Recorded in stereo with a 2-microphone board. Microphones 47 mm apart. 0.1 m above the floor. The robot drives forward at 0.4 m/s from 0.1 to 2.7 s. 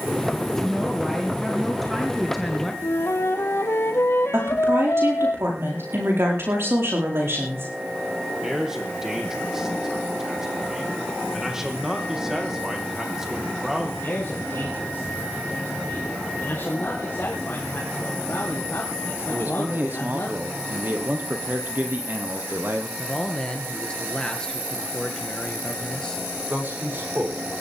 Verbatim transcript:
No, I have no time to attend what? A propriety of deportment in regard to our social relations. Bears are dangerous, says Uncle Tasker, and I shall not be satisfied to have this one proud. Bears are dangerous, and I shall not be satisfied to have this one proud without. It was only a small girl, and they at once prepared to give the animals their lives. Of all men, he was the last who could afford to marry a governess. Thus he spoke,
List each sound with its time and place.
0.6 s a woman speaking: centre (ahead or behind), 2.5 m
2.8 s a flute: 70° left (ahead or behind), 1.7 m
4.3 s a woman speaking: 65° right (ahead or behind), 8 m
8.4 s a man speaking: 5° right (ahead or behind), 3.5 m
14.0 s a man speaking: 50° left (ahead or behind), 3.5 m
19.3 s a man speaking: 45° right (ahead or behind), 3 m
23.0 s a man speaking: 15° left (ahead or behind), 2.5 m
26.5 s a man speaking: 50° right (ahead or behind), 7.5 m